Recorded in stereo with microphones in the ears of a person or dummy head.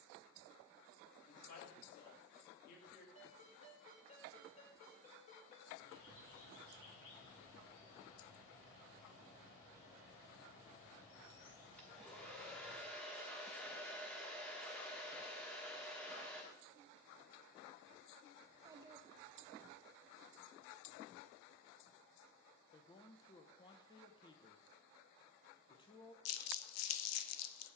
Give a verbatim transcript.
They're going through a quantity of papers. The two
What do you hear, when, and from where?
1.3 s a man speaking: 50° left (ahead or behind), 2.5 m
3.1 s a ringtone: 40° left (ahead or behind), 2.5 m
5.8 s a bird: 80° left, 4.5 m
11.8 s a hair dryer: 5° left (ahead or behind), 1.0 m
18.4 s a child speaking: 25° right (ahead or behind), 0.7 m
22.7 s a man speaking: 30° left (ahead or behind), 1.0 m
26.2 s crumpling: 80° left, 0.9 m